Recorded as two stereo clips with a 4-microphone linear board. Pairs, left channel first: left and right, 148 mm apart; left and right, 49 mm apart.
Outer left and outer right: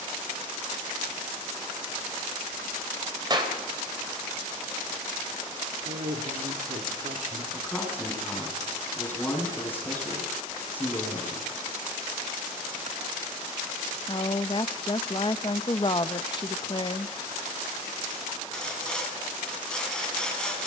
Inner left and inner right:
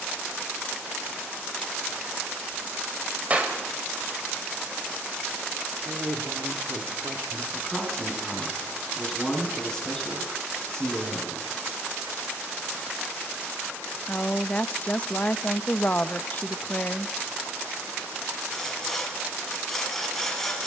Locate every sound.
3.3 s a clap: 30° right (ahead or behind), 4 m
5.8 s a woman speaking: 70° right (ahead or behind), 2.5 m
7.5 s a man speaking: 15° left (ahead or behind), 7.5 m
14.1 s a woman speaking: 35° left (ahead or behind), 0.8 m
18.5 s sawing: 5° left (ahead or behind), 6 m